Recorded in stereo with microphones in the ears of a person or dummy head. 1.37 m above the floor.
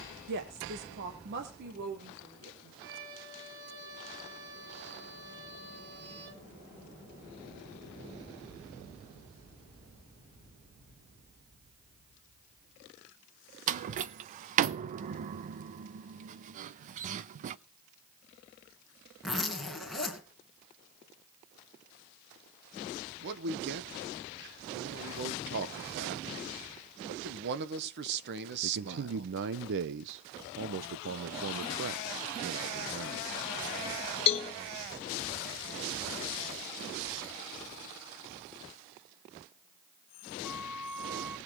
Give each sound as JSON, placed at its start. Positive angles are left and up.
{"t": 0.3, "sound": "a woman speaking", "side_deg": -55, "distance_m": 1.2}
{"t": 2.8, "sound": "a violin", "side_deg": -55, "distance_m": 4.5}
{"t": 8.5, "sound": "an explosion", "side_deg": -20, "distance_m": 4.5}
{"t": 13.7, "sound": "a door slam", "side_deg": -45, "distance_m": 0.6}
{"t": 19.2, "sound": "a zipper", "side_deg": 0, "distance_m": 2.5}
{"t": 23.2, "sound": "a man speaking", "side_deg": -55, "distance_m": 1.2}
{"t": 28.6, "sound": "a man speaking", "side_deg": -70, "distance_m": 0.7}
{"t": 34.3, "sound": "a cowbell", "side_deg": 30, "distance_m": 1.3}
{"t": 40.4, "sound": "a flute", "side_deg": -5, "distance_m": 1.0}